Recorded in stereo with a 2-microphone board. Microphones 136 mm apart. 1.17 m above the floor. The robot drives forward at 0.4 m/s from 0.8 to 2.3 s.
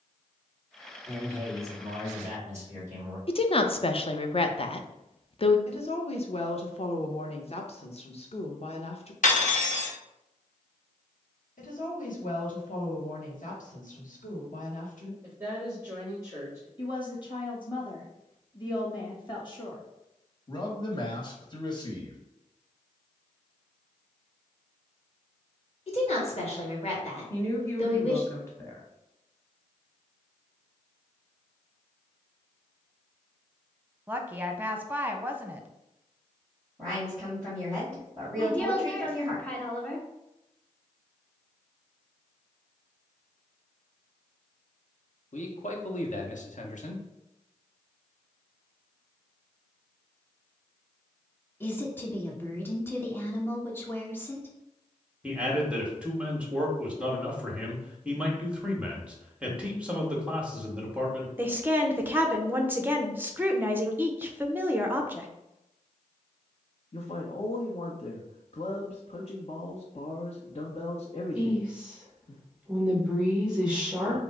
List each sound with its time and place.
1.1 s a man speaking: 25° right (ahead or behind), 2 m; by 3.2 s 20° right (ahead or behind), 2.5 m
3.3 s a woman speaking: 45° left (ahead or behind), 0.6 m
5.7 s a woman speaking: 50° left (ahead or behind), 0.8 m
9.2 s cutlery clinking: 70° left (ahead or behind), 1.1 m
11.6 s a woman speaking: 75° left (ahead or behind), 1.5 m
15.2 s a woman speaking: 15° right (ahead or behind), 1.5 m
16.8 s a woman speaking: 35° left (ahead or behind), 1.5 m
20.5 s a man speaking: 30° left (ahead or behind), 1.3 m
25.9 s a woman speaking: 50° left (ahead or behind), 1.7 m
27.3 s a woman speaking: 20° left (ahead or behind), 1.6 m
34.1 s a woman speaking: 15° right (ahead or behind), 0.6 m
36.8 s a woman speaking: 25° right (ahead or behind), 2.5 m
38.4 s a woman speaking: 10° left (ahead or behind), 1.4 m
45.3 s a man speaking: 65° left (ahead or behind), 0.9 m
51.6 s a woman speaking: 15° left (ahead or behind), 1.1 m
55.2 s a man speaking: 10° right (ahead or behind), 1.4 m
61.4 s a woman speaking: 15° right (ahead or behind), 0.7 m
66.9 s a man speaking: 45° left (ahead or behind), 0.8 m
71.3 s a woman speaking: 5° right (ahead or behind), 2 m